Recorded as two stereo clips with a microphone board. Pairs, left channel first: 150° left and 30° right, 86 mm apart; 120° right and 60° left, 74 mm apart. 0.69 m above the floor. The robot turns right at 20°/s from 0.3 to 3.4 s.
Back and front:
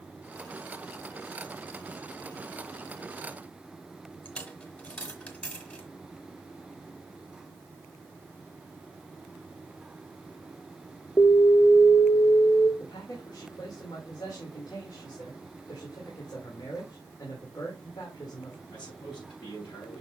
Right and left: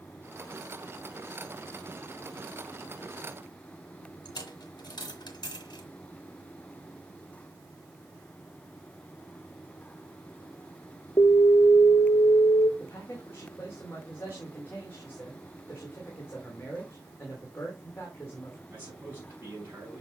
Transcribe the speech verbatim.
My possession contains, she said, the certificates of her marriage and of the birth and baptism of her. I suppose to be entirely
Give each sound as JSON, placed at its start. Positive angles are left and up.
{"t": 4.2, "sound": "a dropped coin", "azimuth_deg": -135, "distance_m": 1.6}
{"t": 11.2, "sound": "an alarm", "azimuth_deg": -155, "distance_m": 0.8}
{"t": 12.8, "sound": "a man speaking", "azimuth_deg": 180, "distance_m": 2.5}
{"t": 18.7, "sound": "a man speaking", "azimuth_deg": 125, "distance_m": 4.5}